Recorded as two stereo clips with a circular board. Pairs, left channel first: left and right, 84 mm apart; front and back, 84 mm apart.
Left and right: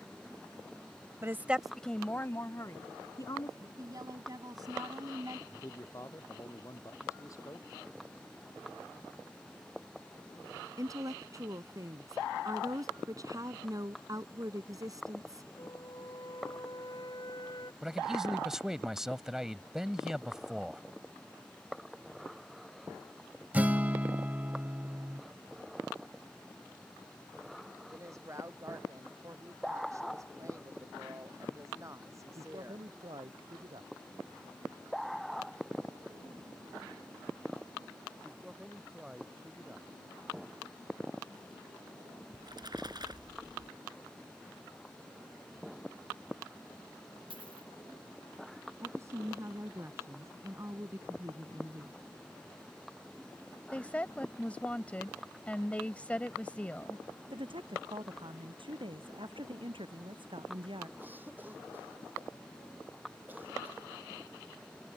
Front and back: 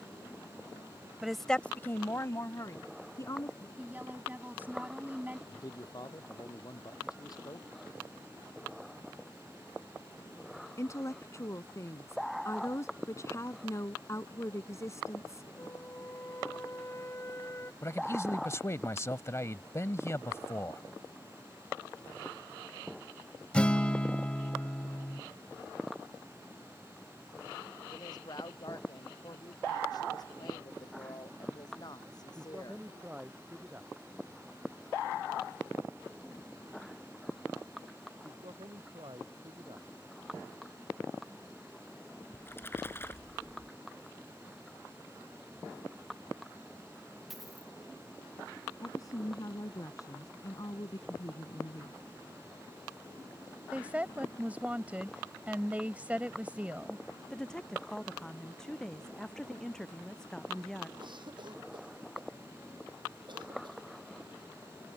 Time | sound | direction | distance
1.2 | a woman speaking | 100° right | ?
3.8 | a woman speaking | 115° right | ?
5.5 | a man speaking | 40° left | ?
10.8 | a woman speaking | 50° right | ?
15.6 | a flute | 60° left | ?
17.8 | a man speaking | 10° right | ?
23.5 | a guitar | 55° right | ?
27.9 | a woman speaking | 35° right | ?
32.3 | a man speaking | 110° right | ?
38.1 | a man speaking | 170° right | ?
42.3 | a splash | 60° right | ?
47.3 | a dropped coin | 90° right | ?
48.8 | a woman speaking | 40° right | ?
53.7 | a woman speaking | 135° left | ?
57.3 | a woman speaking | 85° right | ?
61.0 | a cough | 155° right | ?